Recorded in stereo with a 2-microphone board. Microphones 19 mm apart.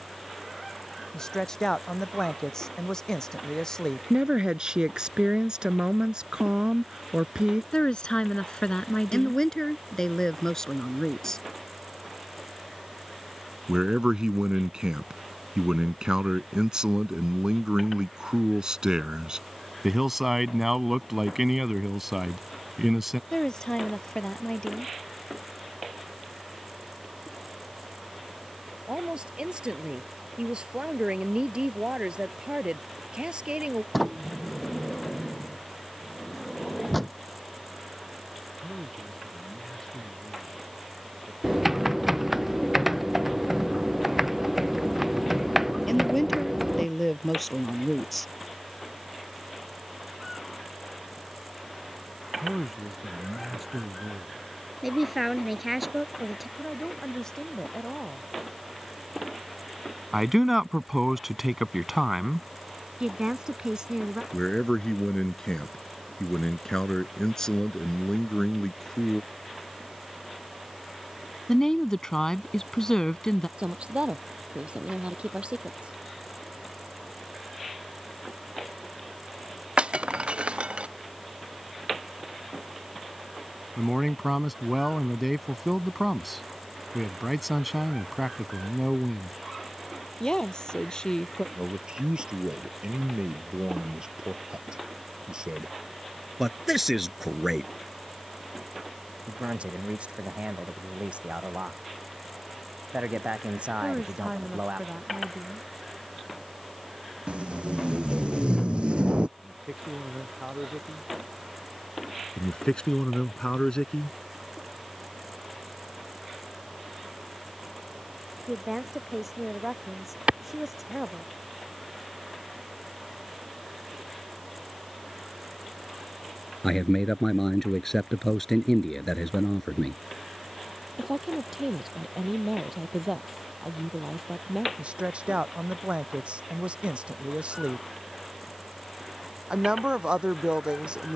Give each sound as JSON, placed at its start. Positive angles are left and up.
{"t": 1.1, "sound": "a man speaking", "side_deg": 30}
{"t": 4.1, "sound": "a woman speaking", "side_deg": -45}
{"t": 7.7, "sound": "a woman speaking", "side_deg": 55}
{"t": 9.1, "sound": "a woman speaking", "side_deg": 30}
{"t": 13.7, "sound": "a man speaking", "side_deg": -45}
{"t": 19.8, "sound": "a man speaking", "side_deg": -15}
{"t": 23.3, "sound": "a woman speaking", "side_deg": 40}
{"t": 28.9, "sound": "a woman speaking", "side_deg": -55}
{"t": 33.9, "sound": "a sliding door", "side_deg": 0}
{"t": 38.6, "sound": "a man speaking", "side_deg": 25}
{"t": 41.4, "sound": "typing on a keyboard", "side_deg": -10}
{"t": 45.9, "sound": "a woman speaking", "side_deg": 5}
{"t": 52.4, "sound": "a man speaking", "side_deg": 0}
{"t": 54.8, "sound": "a man speaking", "side_deg": -5}
{"t": 56.6, "sound": "a woman speaking", "side_deg": 30}
{"t": 60.1, "sound": "a man speaking", "side_deg": -10}
{"t": 63.0, "sound": "a woman speaking", "side_deg": -40}
{"t": 64.3, "sound": "a man speaking", "side_deg": 30}
{"t": 71.5, "sound": "a woman speaking", "side_deg": 30}
{"t": 73.6, "sound": "a woman speaking", "side_deg": -75}
{"t": 79.8, "sound": "breaking glass", "side_deg": -75}
{"t": 83.8, "sound": "a man speaking", "side_deg": 0}
{"t": 90.2, "sound": "a woman speaking", "side_deg": 40}
{"t": 91.5, "sound": "a man speaking", "side_deg": -50}
{"t": 96.4, "sound": "a man speaking", "side_deg": -10}
{"t": 99.3, "sound": "a man speaking", "side_deg": -80}
{"t": 103.8, "sound": "a woman speaking", "side_deg": -25}
{"t": 107.3, "sound": "tape being pulled", "side_deg": -70}
{"t": 109.4, "sound": "a man speaking", "side_deg": -25}
{"t": 112.4, "sound": "a man speaking", "side_deg": 45}
{"t": 118.5, "sound": "a woman speaking", "side_deg": -10}
{"t": 120.3, "sound": "a clap", "side_deg": -75}
{"t": 126.6, "sound": "a man speaking", "side_deg": 15}
{"t": 131.0, "sound": "a woman speaking", "side_deg": -10}
{"t": 134.8, "sound": "a man speaking", "side_deg": -80}
{"t": 139.5, "sound": "a woman speaking", "side_deg": -55}